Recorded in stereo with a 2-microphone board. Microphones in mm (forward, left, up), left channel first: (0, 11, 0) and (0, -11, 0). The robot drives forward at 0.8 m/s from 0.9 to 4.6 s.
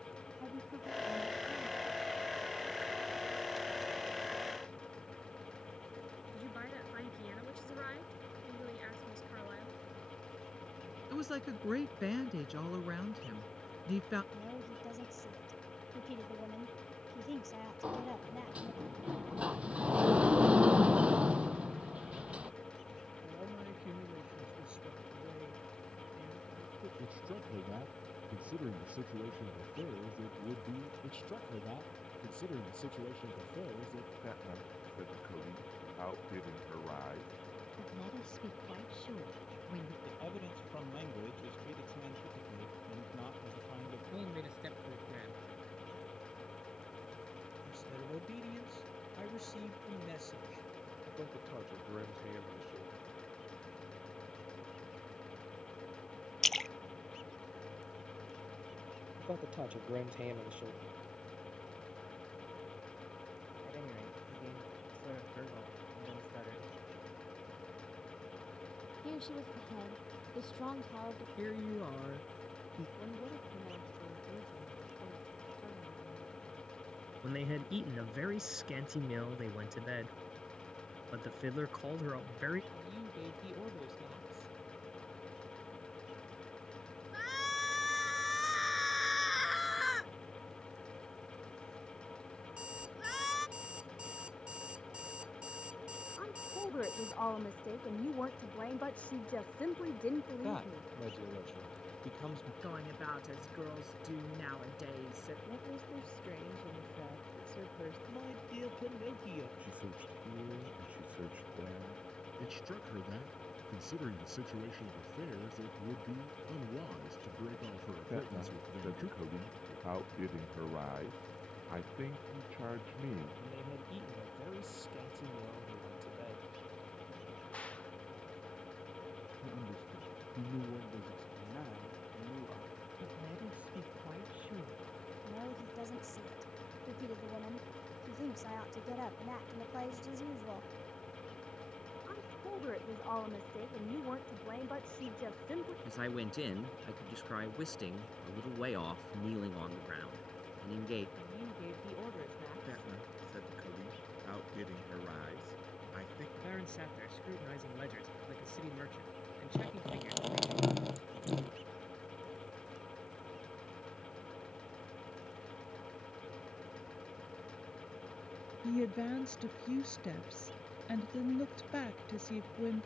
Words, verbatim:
Did you buy that fine piano which has arrived? Eagerly asked Miss Carlyle. It was like a great bandage all around him, and he found... No, he doesn't see it, repeated the woman. He thinks I ought to get up now. All my accumulations were swept away, and I could... It struck her that, considering the situation of affairs, it would be... It struck her that, considering the situation of affairs, it... That night, said the Cody, outbidding her ride. But let us be quite sure when we... The evidence from language is treated scientifically and not as a kind of... Helen made a step toward Grandmother. Instead of obedience, I received a message. I felt the touch of Greg's hand on the shoulder. I felt the touch of Greg's hand on the shoulder. At any rate, he gave a sort of gurgle and then stuttered. Here she was at the head, the strong tower of the... Here you are. One would have pronounced her aging at the point of turning. When they had eaten a very scanty meal, they went to bed. But the fiddler called her up very... You gave the orders, Max. I told her it was all a mistake and you weren't to blame, but she just simply didn't believe that, me. That, my dear Reginald, becomes... Going about as girls do nowadays. What was there strange in the fact that Sir Percy... My dear Pinocchio... She searched here and she searched there. It struck her that, considering the situation of affairs, it would be unwise to break off her acquaintance with Van Cooper. Cody, without bidding her rise. I think you charge me. When they had eaten a very scanty meal, they went to bed. He understood. He knew what was expected. Now he knew of it. But let us be quite sure. No, he doesn't see it, repeated the woman. He thinks I ought to get up and act in the play just as usual. I told her it was all a mistake and you weren't to blame, but she just simply... As I went in, I could descry Wisting, a little way off, kneeling on the ground, and engaged. And you gave the orders, Max. That night, said the Cody, outbidding her rise. I think... The Baron sat there, scrutinizing ledgers like a city merchant, and checking figures to make sure... He advanced a few steps and then looked back to see if Gwynplaine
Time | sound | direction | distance
0.4 | a woman speaking | 10° right (ahead or behind) | ?
6.3 | a woman speaking | 35° left (ahead or behind) | ?
11.1 | a woman speaking | 10° right (ahead or behind) | ?
14.3 | a woman speaking | 5° left (ahead or behind) | ?
17.8 | a sliding door | 65° right (ahead or behind) | ?
23.2 | a woman speaking | 50° right (ahead or behind) | ?
27.0 | a man speaking | 75° right (ahead or behind) | ?
31.0 | a man speaking | 45° left (ahead or behind) | ?
34.2 | a man speaking | 80° left | ?
37.8 | a woman speaking | 40° left (ahead or behind) | ?
40.0 | a man speaking | 60° left (ahead or behind) | ?
44.1 | a man speaking | 40° right (ahead or behind) | ?
47.6 | a man speaking | 10° left (ahead or behind) | ?
51.1 | a man speaking | 15° right (ahead or behind) | ?
56.4 | a splash | 15° left (ahead or behind) | ?
59.2 | a man speaking | 60° right (ahead or behind) | ?
63.6 | a man speaking | 65° left (ahead or behind) | ?
69.0 | a woman speaking | 30° left (ahead or behind) | ?
71.4 | a woman speaking | 35° left (ahead or behind) | ?
73.0 | a woman speaking | 40° left (ahead or behind) | ?
77.2 | a man speaking | 25° right (ahead or behind) | ?
82.7 | a woman speaking | 15° right (ahead or behind) | ?
87.1 | a shout | centre (ahead or behind) | ?
92.5 | an alarm clock | 50° right (ahead or behind) | ?
96.2 | a woman speaking | 75° left (ahead or behind) | ?
100.4 | a man speaking | 20° left (ahead or behind) | ?
102.6 | a woman speaking | 20° right (ahead or behind) | ?
105.5 | a woman speaking | 50° left (ahead or behind) | ?
108.1 | a man speaking | 30° left (ahead or behind) | ?
109.6 | a man speaking | 75° right (ahead or behind) | ?
112.4 | a man speaking | 15° right (ahead or behind) | ?
118.1 | a man speaking | 55° right (ahead or behind) | ?
123.4 | a man speaking | centre (ahead or behind) | ?
127.5 | a gunshot | 65° left (ahead or behind) | ?
129.4 | a man speaking | 40° left (ahead or behind) | ?
131.4 | a man speaking | 25° left (ahead or behind) | ?
133.0 | a woman speaking | 75° right (ahead or behind) | ?
135.2 | a woman speaking | 5° left (ahead or behind) | ?
142.1 | a woman speaking | 50° left (ahead or behind) | ?
145.8 | a man speaking | 15° left (ahead or behind) | ?
151.2 | a woman speaking | 65° left (ahead or behind) | ?
152.7 | a man speaking | 15° right (ahead or behind) | ?
156.4 | a man speaking | 45° left (ahead or behind) | ?
159.6 | dripping | 5° right (ahead or behind) | ?
168.6 | a woman speaking | 45° left (ahead or behind) | ?